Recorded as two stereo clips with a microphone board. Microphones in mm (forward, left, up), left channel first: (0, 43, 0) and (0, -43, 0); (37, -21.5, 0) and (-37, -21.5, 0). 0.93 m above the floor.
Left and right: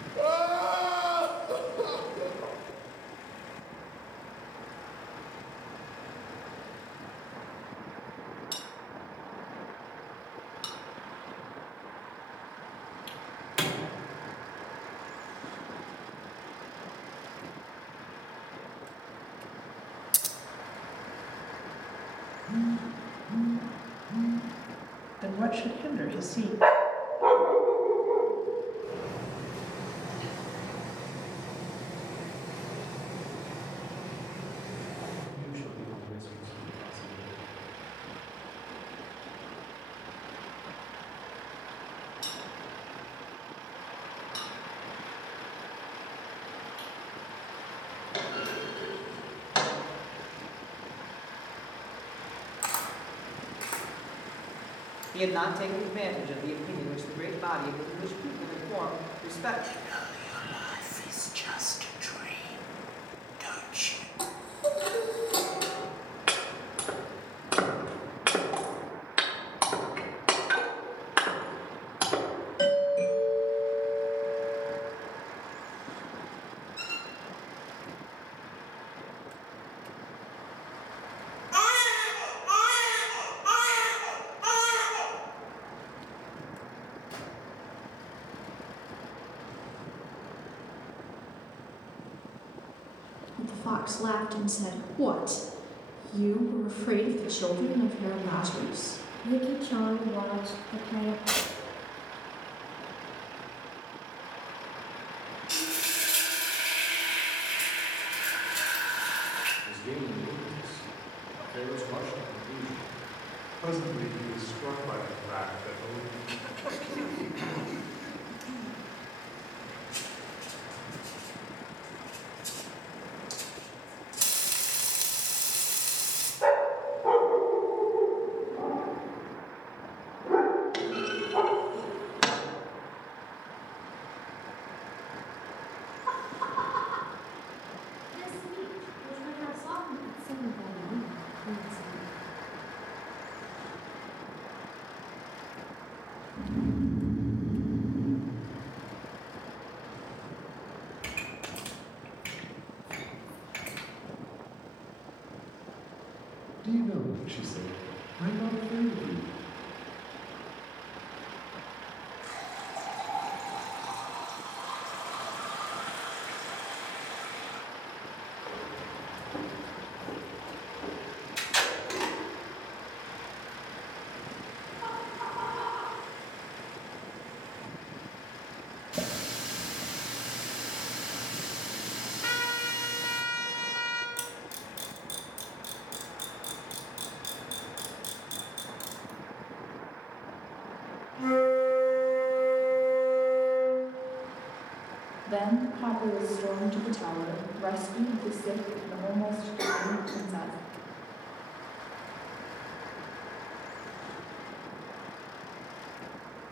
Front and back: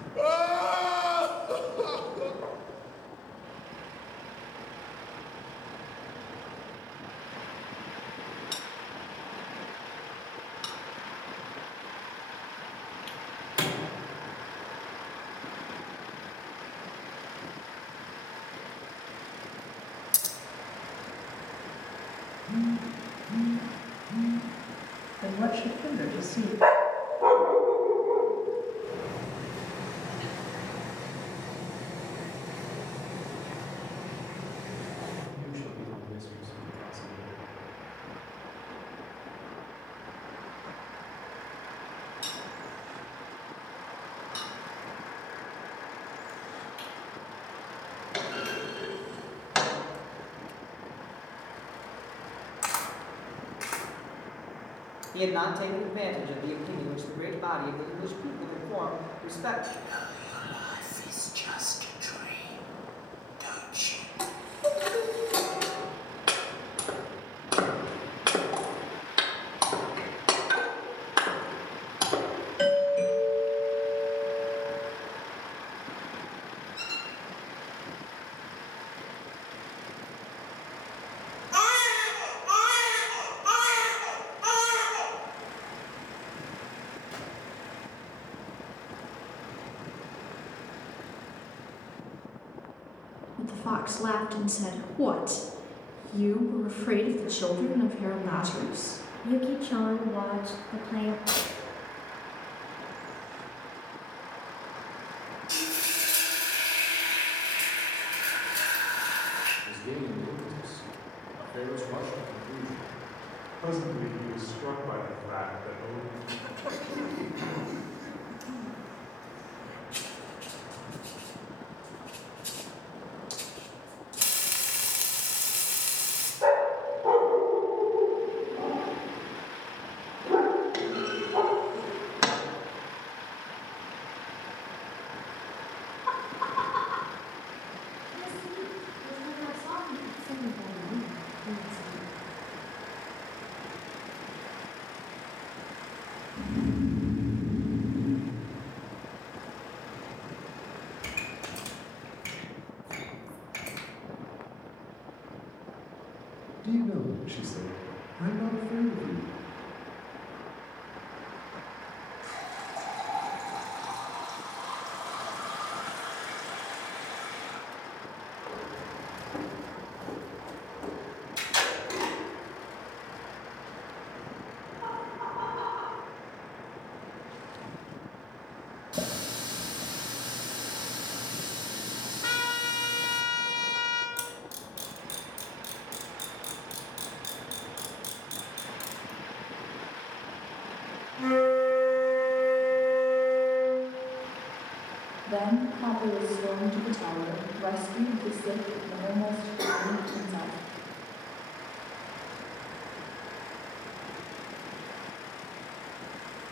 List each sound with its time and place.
0.1 s crying: 80° right, 0.8 m
2.4 s tapping: 100° left, 2.5 m
8.5 s a bell: 80° left, 0.7 m
13.6 s a clap: straight behind, 2 m
20.1 s scissors: straight ahead, 0.5 m
22.5 s a phone buzzing: 95° left, 1.8 m
25.2 s a woman speaking: 5° right, 0.8 m
26.6 s a dog barking: 155° right, 0.5 m
28.8 s boiling: 125° left, 2.5 m
35.4 s a man speaking: 140° left, 2 m
42.2 s a bell: 120° left, 3 m
48.1 s a clunk: 85° left, 1.7 m
52.6 s a camera shutter: 100° left, 0.8 m
55.1 s a man speaking: 175° left, 1.4 m
59.6 s whispering: 170° right, 0.9 m
64.2 s a chime: 70° left, 0.7 m
66.3 s chopping: 160° right, 1.1 m
72.6 s a doorbell: 95° left, 2 m
76.8 s a squeak: 150° left, 1.9 m
81.5 s a baby crying: 145° left, 3 m
87.1 s a gunshot: 105° left, 2.5 m
93.4 s a woman speaking: 65° left, 1.3 m
99.2 s a woman speaking: 65° left, 1.6 m
101.3 s tearing paper: 10° left, 0.6 m
105.5 s frying: 170° right, 3 m
109.6 s a man speaking: 170° right, 1.4 m
113.6 s a man speaking: straight behind, 2 m
116.1 s throat clearing: straight behind, 0.8 m
119.9 s writing: 60° left, 1.0 m
124.2 s frying: 120° right, 1.0 m
126.4 s a dog barking: 170° left, 0.9 m
130.7 s a clunk: straight behind, 0.8 m
136.1 s laughter: 70° left, 1.0 m
138.1 s a woman speaking: 165° right, 3 m
140.1 s a woman speaking: 175° left, 0.9 m
146.4 s snoring: 165° right, 2.5 m
151.0 s a pop: 155° right, 1.2 m
156.6 s a man speaking: 155° right, 1.0 m
162.2 s a running tap: 145° left, 1.5 m
168.5 s breathing: 40° left, 0.8 m
171.4 s tape being pulled: straight behind, 2 m
174.8 s laughter: 165° right, 2.5 m
178.9 s a running tap: 170° right, 0.7 m
182.2 s a trumpet: 35° left, 0.7 m
184.2 s a camera shutter: 140° right, 0.9 m
191.2 s a flute: 80° left, 1.6 m
195.3 s a woman speaking: 175° right, 1.5 m
199.6 s a cough: 170° left, 2.0 m